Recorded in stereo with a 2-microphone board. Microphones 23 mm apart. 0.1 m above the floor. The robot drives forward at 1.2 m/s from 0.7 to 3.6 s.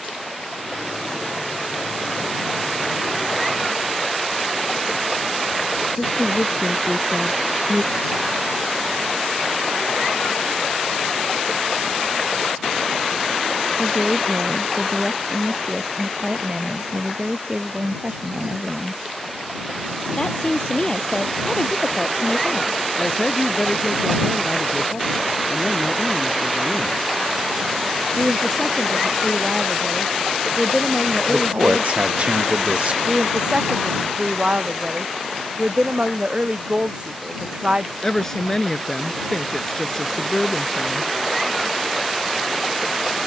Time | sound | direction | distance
6.0 | a woman speaking | 35° left (ahead or behind) | ?
13.8 | a woman speaking | 35° right (ahead or behind) | ?
20.2 | a woman speaking | 35° left (ahead or behind) | ?
23.0 | a woman speaking | 40° left (ahead or behind) | ?
28.2 | a woman speaking | 10° left (ahead or behind) | ?
31.3 | a man speaking | 60° right (ahead or behind) | ?
33.1 | a woman speaking | 50° right (ahead or behind) | ?
38.0 | a woman speaking | 25° left (ahead or behind) | ?